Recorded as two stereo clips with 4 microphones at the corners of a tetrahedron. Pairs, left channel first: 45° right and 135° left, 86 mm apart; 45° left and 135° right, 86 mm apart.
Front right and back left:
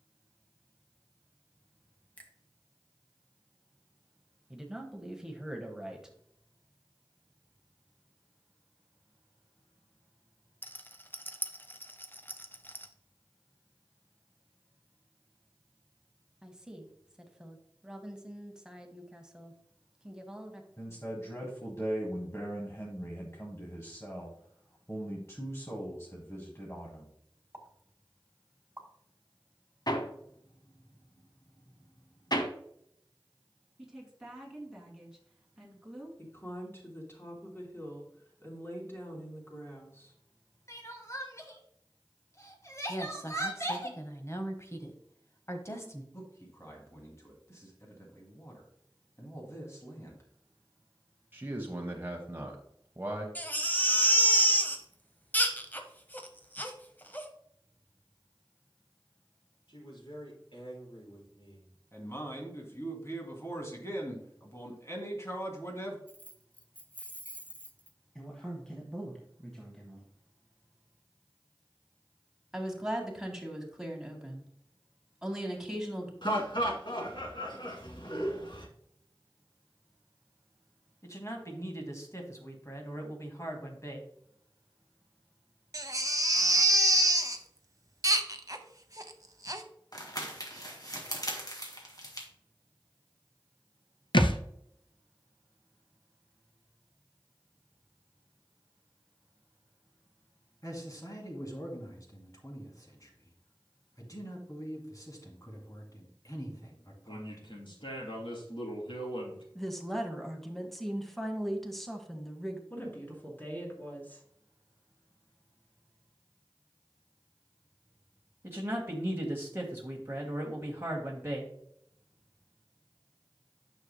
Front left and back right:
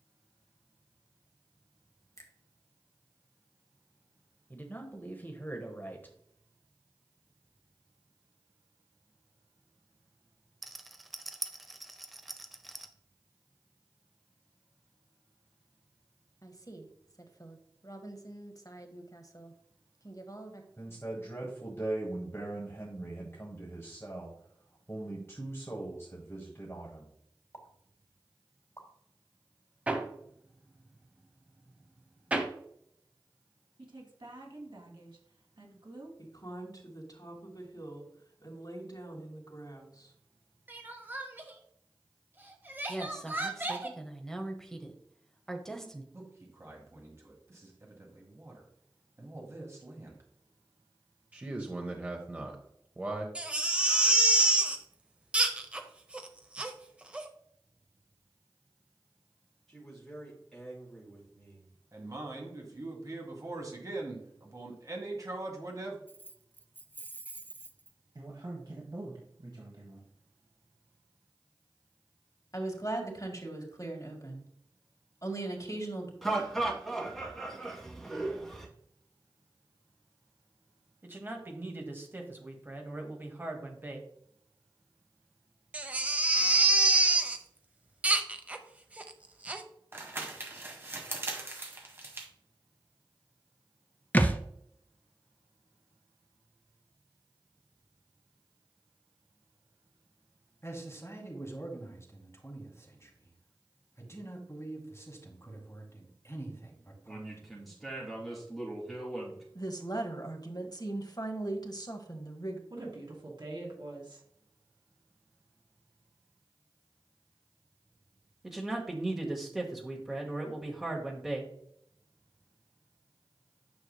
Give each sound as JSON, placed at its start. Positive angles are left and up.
{"t": 2.2, "sound": "a finger snap", "azimuth_deg": 20, "distance_m": 1.3}
{"t": 4.5, "sound": "a man speaking", "azimuth_deg": 60, "distance_m": 1.1}
{"t": 10.6, "sound": "a rattle", "azimuth_deg": -45, "distance_m": 0.6}
{"t": 16.4, "sound": "a woman speaking", "azimuth_deg": 60, "distance_m": 1.2}
{"t": 20.8, "sound": "a man speaking", "azimuth_deg": 0, "distance_m": 1.5}
{"t": 27.5, "sound": "a pop", "azimuth_deg": 80, "distance_m": 1.8}
{"t": 29.9, "sound": "hammering", "azimuth_deg": -65, "distance_m": 1.0}
{"t": 33.8, "sound": "a woman speaking", "azimuth_deg": -145, "distance_m": 2.0}
{"t": 36.2, "sound": "a woman speaking", "azimuth_deg": 10, "distance_m": 3.0}
{"t": 40.7, "sound": "crying", "azimuth_deg": -75, "distance_m": 1.3}
{"t": 42.9, "sound": "a woman speaking", "azimuth_deg": -35, "distance_m": 1.1}
{"t": 46.1, "sound": "a man speaking", "azimuth_deg": -85, "distance_m": 1.8}
{"t": 51.3, "sound": "a man speaking", "azimuth_deg": 170, "distance_m": 1.0}
{"t": 53.4, "sound": "a baby crying", "azimuth_deg": -75, "distance_m": 1.0}
{"t": 59.7, "sound": "a man speaking", "azimuth_deg": -40, "distance_m": 4.5}
{"t": 61.9, "sound": "a man speaking", "azimuth_deg": -95, "distance_m": 2.0}
{"t": 66.1, "sound": "keys jangling", "azimuth_deg": 5, "distance_m": 0.7}
{"t": 68.2, "sound": "a man speaking", "azimuth_deg": -125, "distance_m": 1.8}
{"t": 72.5, "sound": "a woman speaking", "azimuth_deg": 55, "distance_m": 1.9}
{"t": 76.2, "sound": "laughter", "azimuth_deg": -40, "distance_m": 2.5}
{"t": 81.0, "sound": "a man speaking", "azimuth_deg": -80, "distance_m": 1.5}
{"t": 85.7, "sound": "a baby crying", "azimuth_deg": 155, "distance_m": 0.8}
{"t": 89.9, "sound": "crumpling", "azimuth_deg": -75, "distance_m": 1.8}
{"t": 94.1, "sound": "a thud", "azimuth_deg": -25, "distance_m": 0.7}
{"t": 100.6, "sound": "a man speaking", "azimuth_deg": -5, "distance_m": 2.0}
{"t": 107.1, "sound": "a man speaking", "azimuth_deg": -45, "distance_m": 4.5}
{"t": 109.5, "sound": "a woman speaking", "azimuth_deg": 40, "distance_m": 1.3}
{"t": 112.7, "sound": "a woman speaking", "azimuth_deg": -110, "distance_m": 3.0}
{"t": 118.4, "sound": "a man speaking", "azimuth_deg": 145, "distance_m": 1.2}